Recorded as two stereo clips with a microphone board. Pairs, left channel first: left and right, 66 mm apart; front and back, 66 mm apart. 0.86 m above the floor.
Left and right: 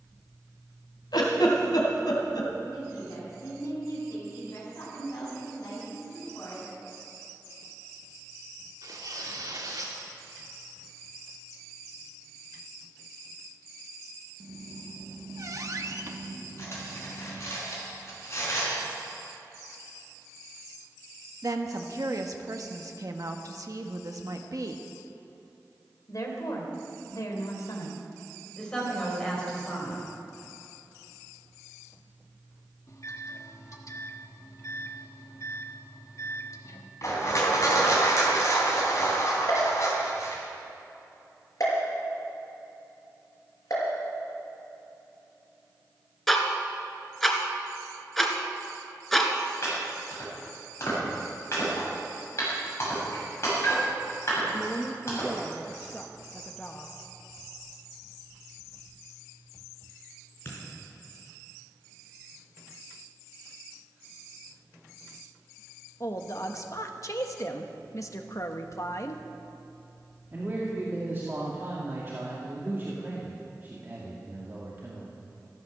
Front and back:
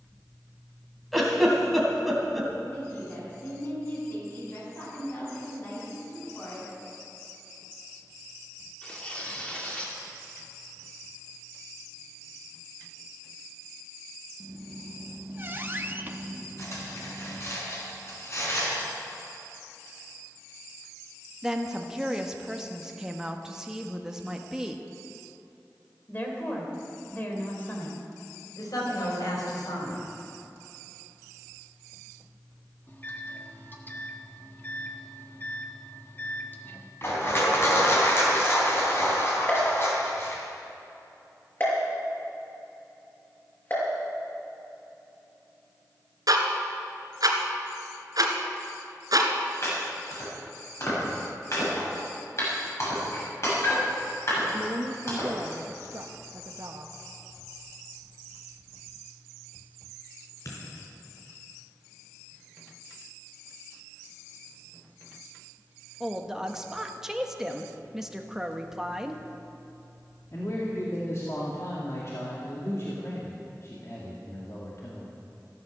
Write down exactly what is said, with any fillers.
Maybe dancing, maybe simply dress up in outfit like it's sport. Then some curious persons came out to see who this might be. Therefore, they are not assigned. It is something I was asked to sign. The woman from below was shocked like a dog. Old dog Spot chased him, Mister Crow replied. And where have you been this long time, my child? Who's your friend? She added in a lower tone.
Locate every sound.
1.1 s a giggle: 85° left, 3 m
2.7 s a woman speaking: 45° left, 6.5 m
8.8 s tearing paper: 70° right, 2.5 m
14.4 s a squeak: 125° right, 0.9 m
16.6 s cutlery clinking: 45° left, 5 m
21.4 s a woman speaking: 100° right, 1.2 m
26.1 s a woman speaking: 60° left, 3 m
28.6 s a woman speaking: 15° left, 5 m
32.9 s a microwave: 55° left, 1.3 m
37.0 s crushing: 50° left, 3.5 m
39.5 s a pop: 60° left, 5.5 m
46.3 s ticking: 175° left, 1.7 m
49.6 s chopping: 40° left, 7 m
54.5 s a woman speaking: 160° left, 0.8 m
60.5 s a dropped coin: 35° left, 4 m
66.0 s a woman speaking: 100° left, 1.2 m
70.3 s a man speaking: 35° right, 2 m